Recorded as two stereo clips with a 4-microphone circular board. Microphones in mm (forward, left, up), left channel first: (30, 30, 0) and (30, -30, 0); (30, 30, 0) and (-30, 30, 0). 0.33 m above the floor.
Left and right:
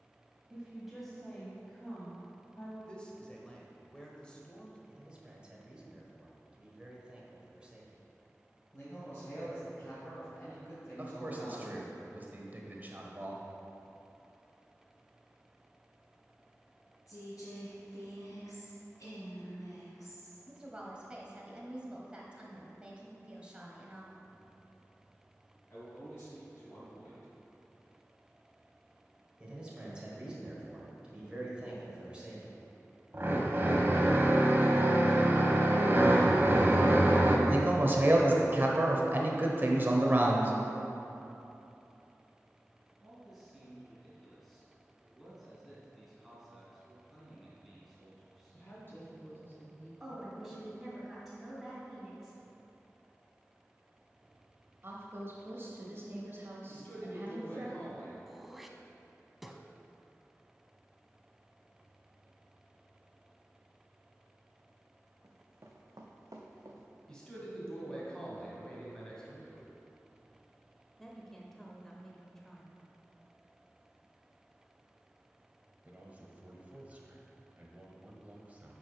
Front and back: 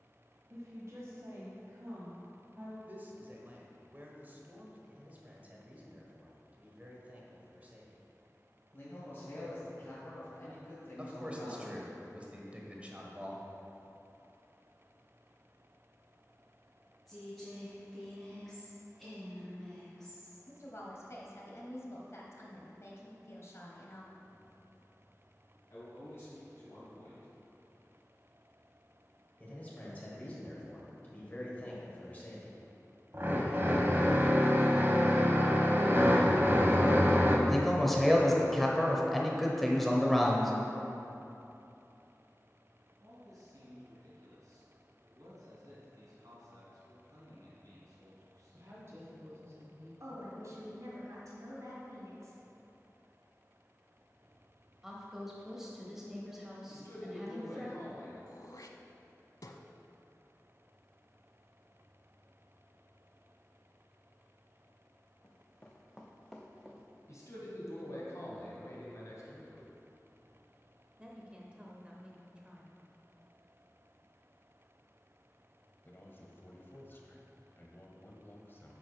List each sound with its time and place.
0.5 s a woman speaking: 165° right, 1.6 m; by 2.8 s 130° left, 1.7 m
2.9 s a man speaking: 150° left, 1.0 m
4.9 s a man speaking: 145° right, 1.3 m
8.7 s a man speaking: 35° left, 2 m
11.0 s a man speaking: 125° right, 1.2 m
17.1 s a woman speaking: 95° left, 1.9 m
20.5 s a woman speaking: 20° right, 1.4 m
25.7 s a man speaking: 35° left, 2 m
29.4 s a man speaking: 35° right, 1.7 m
33.1 s a drill: 135° right, 0.9 m
37.5 s a man speaking: 85° right, 1.0 m
43.0 s a man speaking: straight behind, 2.5 m
48.5 s a woman speaking: 140° left, 3 m
50.0 s a woman speaking: 175° right, 2.5 m
54.8 s a woman speaking: 100° right, 1.7 m
56.7 s a man speaking: 25° left, 2.5 m
58.3 s throat clearing: 5° right, 0.6 m
65.2 s running footsteps: 50° right, 1.3 m; by 66.8 s 100° right, 1.5 m
67.1 s a man speaking: 15° left, 2 m
71.0 s a woman speaking: 160° left, 0.8 m
75.8 s a man speaking: 35° right, 1.2 m